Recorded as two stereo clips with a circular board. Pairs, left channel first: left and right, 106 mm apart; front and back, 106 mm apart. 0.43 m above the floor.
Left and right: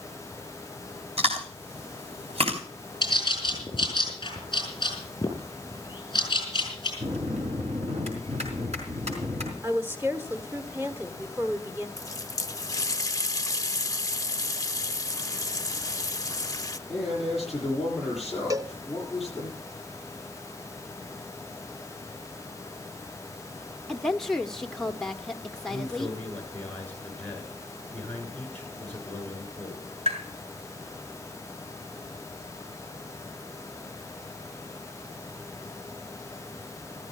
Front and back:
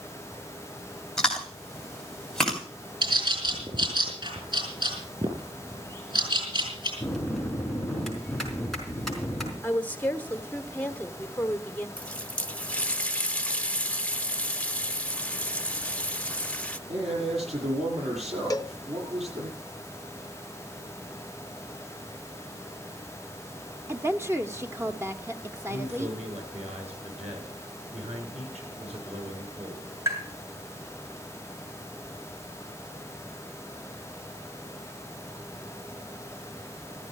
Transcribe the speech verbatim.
I was scarcely through panting before we began. And as to the woman herself, what was the... Adventures, she called back excitedly.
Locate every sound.
1.2 s chewing: 85° right, 3 m
3.0 s a bird: 135° left, 6 m
7.0 s a bell: 90° right, 4.5 m
9.6 s a woman speaking: 50° right, 1.1 m
12.0 s a running tap: 65° left, 0.6 m
16.9 s a man speaking: 175° right, 10 m
18.5 s a cowbell: 45° right, 0.6 m
23.9 s a woman speaking: 170° left, 0.8 m
25.7 s a man speaking: 165° left, 7 m
30.1 s tapping: 120° right, 7 m